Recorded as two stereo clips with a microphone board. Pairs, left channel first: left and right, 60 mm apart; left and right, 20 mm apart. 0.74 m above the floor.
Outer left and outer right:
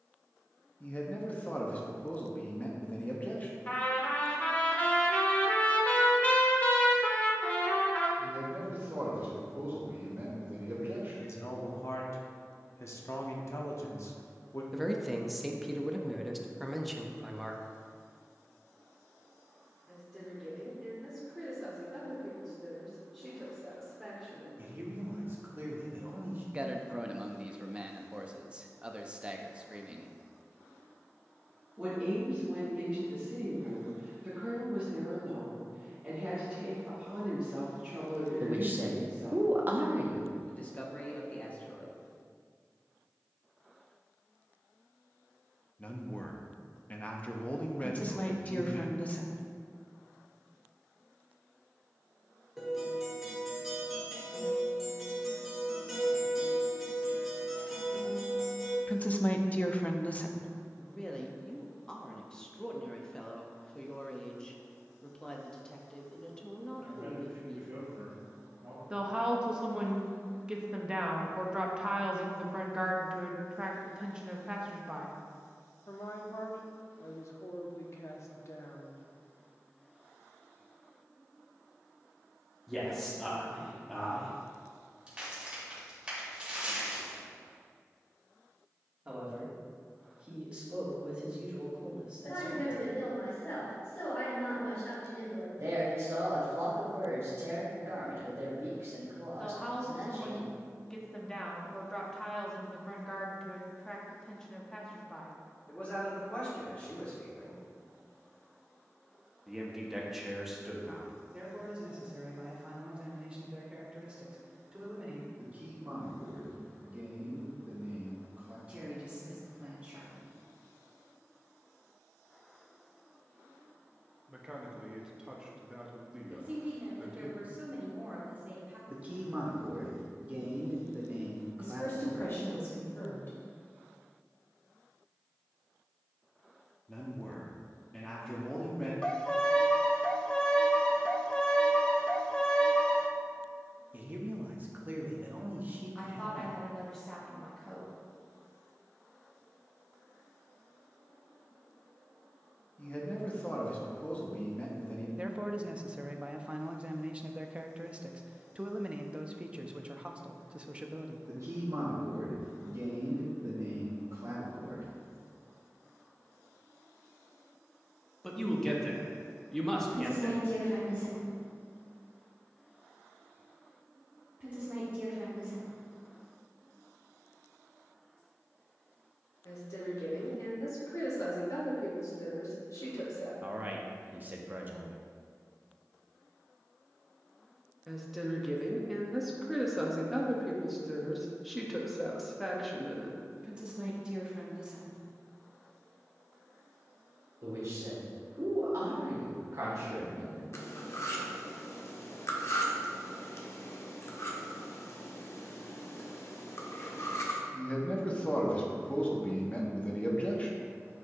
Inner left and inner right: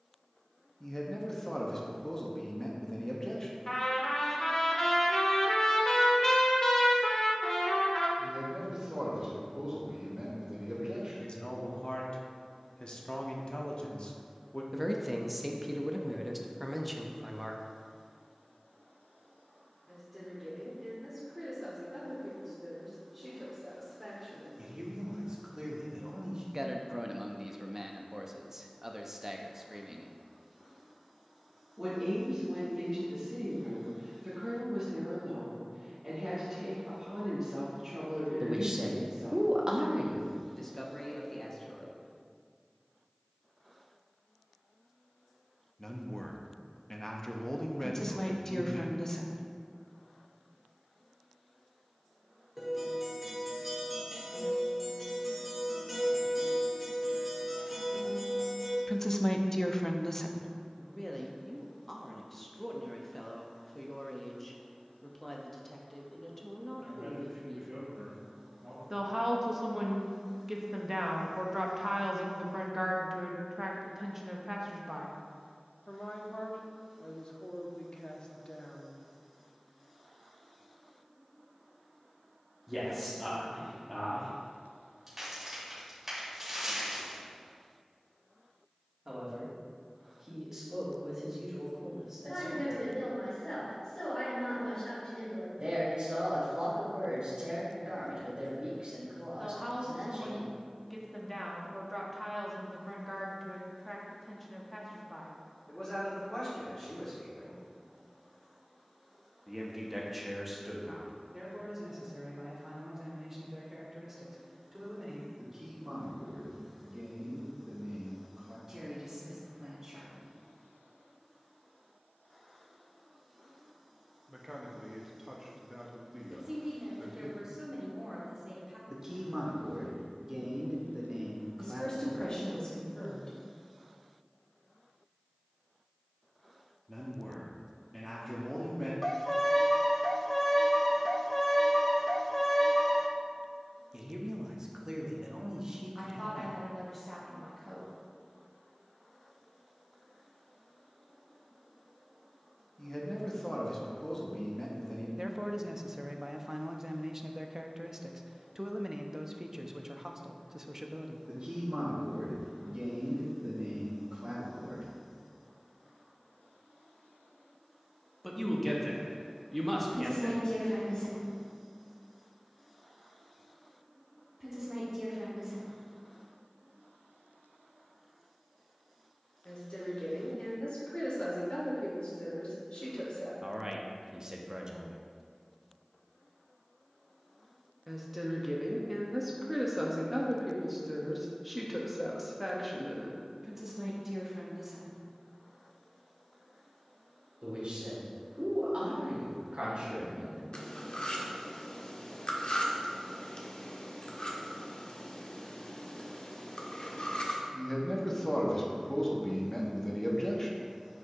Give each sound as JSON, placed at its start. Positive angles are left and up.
{"t": 0.8, "sound": "a man speaking", "side_deg": 25, "distance_m": 0.9}
{"t": 3.7, "sound": "a trumpet", "side_deg": 25, "distance_m": 1.1}
{"t": 8.2, "sound": "a man speaking", "side_deg": -40, "distance_m": 2.5}
{"t": 11.2, "sound": "a man speaking", "side_deg": 55, "distance_m": 1.0}
{"t": 14.7, "sound": "a man speaking", "side_deg": 0, "distance_m": 0.6}
{"t": 19.9, "sound": "a woman speaking", "side_deg": -10, "distance_m": 1.5}
{"t": 24.6, "sound": "a man speaking", "side_deg": -40, "distance_m": 1.3}
{"t": 26.5, "sound": "a man speaking", "side_deg": -20, "distance_m": 0.6}
{"t": 31.8, "sound": "a woman speaking", "side_deg": -20, "distance_m": 1.8}
{"t": 38.4, "sound": "a man speaking", "side_deg": -35, "distance_m": 0.8}
{"t": 40.5, "sound": "a man speaking", "side_deg": 25, "distance_m": 1.1}
{"t": 45.8, "sound": "a man speaking", "side_deg": 25, "distance_m": 0.7}
{"t": 47.8, "sound": "a woman speaking", "side_deg": 25, "distance_m": 0.9}
{"t": 52.6, "sound": "a guitar", "side_deg": -5, "distance_m": 1.7}
{"t": 58.9, "sound": "a woman speaking", "side_deg": 25, "distance_m": 0.6}
{"t": 60.8, "sound": "a woman speaking", "side_deg": 15, "distance_m": 0.8}
{"t": 66.8, "sound": "a man speaking", "side_deg": -60, "distance_m": 2.0}
{"t": 68.9, "sound": "a woman speaking", "side_deg": -15, "distance_m": 0.8}
{"t": 75.9, "sound": "a woman speaking", "side_deg": 60, "distance_m": 0.9}
{"t": 82.7, "sound": "a man speaking", "side_deg": 0, "distance_m": 1.2}
{"t": 85.1, "sound": "a crack", "side_deg": -20, "distance_m": 2.5}
{"t": 89.0, "sound": "a man speaking", "side_deg": -20, "distance_m": 2.0}
{"t": 92.2, "sound": "a woman speaking", "side_deg": 45, "distance_m": 2.5}
{"t": 95.6, "sound": "a man speaking", "side_deg": -80, "distance_m": 2.5}
{"t": 99.4, "sound": "a woman speaking", "side_deg": 10, "distance_m": 0.8}
{"t": 105.7, "sound": "a man speaking", "side_deg": 25, "distance_m": 2.0}
{"t": 109.5, "sound": "a man speaking", "side_deg": -5, "distance_m": 1.1}
{"t": 111.3, "sound": "a man speaking", "side_deg": -20, "distance_m": 1.8}
{"t": 115.4, "sound": "a man speaking", "side_deg": -30, "distance_m": 2.0}
{"t": 118.7, "sound": "a woman speaking", "side_deg": -25, "distance_m": 1.5}
{"t": 124.3, "sound": "a man speaking", "side_deg": -15, "distance_m": 0.9}
{"t": 126.3, "sound": "a woman speaking", "side_deg": -30, "distance_m": 1.7}
{"t": 128.9, "sound": "a man speaking", "side_deg": -25, "distance_m": 1.6}
{"t": 131.6, "sound": "a woman speaking", "side_deg": 45, "distance_m": 1.4}
{"t": 136.9, "sound": "a man speaking", "side_deg": 15, "distance_m": 0.9}
{"t": 139.0, "sound": "a violin", "side_deg": 15, "distance_m": 0.6}
{"t": 143.9, "sound": "a man speaking", "side_deg": -35, "distance_m": 1.0}
{"t": 145.9, "sound": "a woman speaking", "side_deg": 10, "distance_m": 0.9}
{"t": 152.8, "sound": "a man speaking", "side_deg": 25, "distance_m": 1.2}
{"t": 155.2, "sound": "a man speaking", "side_deg": -20, "distance_m": 0.5}
{"t": 161.3, "sound": "a man speaking", "side_deg": -70, "distance_m": 2.5}
{"t": 168.2, "sound": "a man speaking", "side_deg": 10, "distance_m": 1.0}
{"t": 169.9, "sound": "a woman speaking", "side_deg": 60, "distance_m": 1.8}
{"t": 174.4, "sound": "a woman speaking", "side_deg": -30, "distance_m": 1.5}
{"t": 179.4, "sound": "a woman speaking", "side_deg": 75, "distance_m": 2.0}
{"t": 183.4, "sound": "a man speaking", "side_deg": -35, "distance_m": 0.7}
{"t": 187.9, "sound": "a woman speaking", "side_deg": 0, "distance_m": 0.9}
{"t": 193.4, "sound": "a woman speaking", "side_deg": -15, "distance_m": 1.6}
{"t": 197.4, "sound": "a man speaking", "side_deg": -75, "distance_m": 2.0}
{"t": 200.5, "sound": "cutlery clinking", "side_deg": 55, "distance_m": 0.9}
{"t": 207.5, "sound": "a man speaking", "side_deg": 25, "distance_m": 1.2}